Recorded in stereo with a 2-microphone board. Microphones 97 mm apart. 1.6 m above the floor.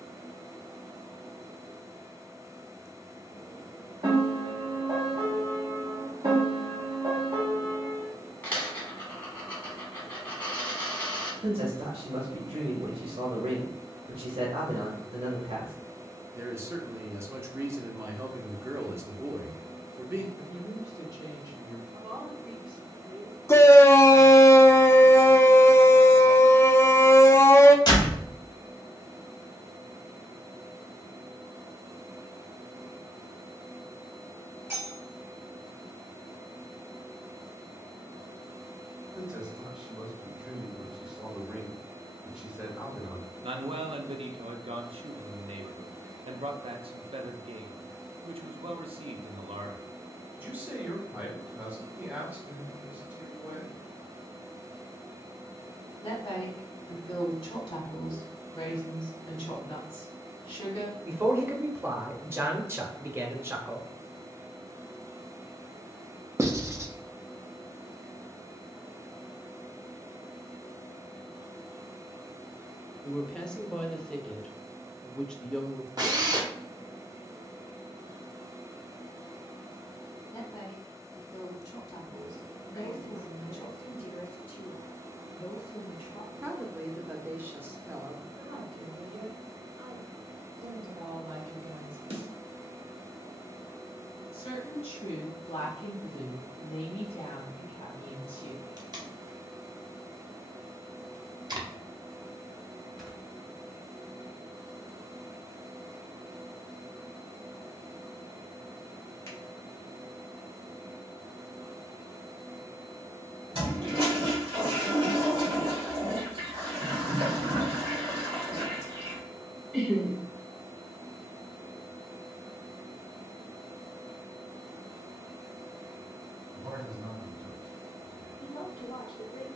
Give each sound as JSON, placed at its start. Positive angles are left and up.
{"t": 4.0, "sound": "a piano", "side_deg": -55, "distance_m": 1.1}
{"t": 8.4, "sound": "a dropped coin", "side_deg": 20, "distance_m": 1.9}
{"t": 11.4, "sound": "a man speaking", "side_deg": -80, "distance_m": 1.1}
{"t": 16.4, "sound": "a man speaking", "side_deg": -25, "distance_m": 0.7}
{"t": 20.4, "sound": "a man speaking", "side_deg": 35, "distance_m": 1.3}
{"t": 21.9, "sound": "a woman speaking", "side_deg": -50, "distance_m": 1.3}
{"t": 23.5, "sound": "a shout", "side_deg": 25, "distance_m": 0.5}
{"t": 27.9, "sound": "a door slam", "side_deg": 45, "distance_m": 1.2}
{"t": 34.7, "sound": "cutlery clinking", "side_deg": -25, "distance_m": 1.8}
{"t": 39.1, "sound": "a man speaking", "side_deg": -10, "distance_m": 1.5}
{"t": 43.4, "sound": "a man speaking", "side_deg": -75, "distance_m": 0.6}
{"t": 50.3, "sound": "a man speaking", "side_deg": -20, "distance_m": 1.3}
{"t": 56.0, "sound": "a woman speaking", "side_deg": 60, "distance_m": 1.7}
{"t": 61.0, "sound": "a man speaking", "side_deg": -25, "distance_m": 0.8}
{"t": 66.4, "sound": "writing", "side_deg": -30, "distance_m": 0.6}
{"t": 73.0, "sound": "a woman speaking", "side_deg": 10, "distance_m": 0.7}
{"t": 76.0, "sound": "a drill", "side_deg": -40, "distance_m": 0.7}
{"t": 80.3, "sound": "a woman speaking", "side_deg": 40, "distance_m": 1.9}
{"t": 82.7, "sound": "a woman speaking", "side_deg": 60, "distance_m": 1.0}
{"t": 86.4, "sound": "a woman speaking", "side_deg": -25, "distance_m": 0.6}
{"t": 88.3, "sound": "a woman speaking", "side_deg": -60, "distance_m": 1.7}
{"t": 92.1, "sound": "a snare drum", "side_deg": -80, "distance_m": 1.0}
{"t": 94.3, "sound": "a woman speaking", "side_deg": 70, "distance_m": 1.1}
{"t": 98.8, "sound": "tape being pulled", "side_deg": -45, "distance_m": 0.8}
{"t": 103.0, "sound": "snoring", "side_deg": 0, "distance_m": 1.6}
{"t": 109.3, "sound": "a finger snap", "side_deg": 30, "distance_m": 1.1}
{"t": 113.5, "sound": "a toilet flushing", "side_deg": -75, "distance_m": 1.9}
{"t": 119.7, "sound": "laughter", "side_deg": -20, "distance_m": 1.2}
{"t": 126.5, "sound": "a man speaking", "side_deg": -40, "distance_m": 2.0}
{"t": 128.4, "sound": "a woman speaking", "side_deg": 55, "distance_m": 0.9}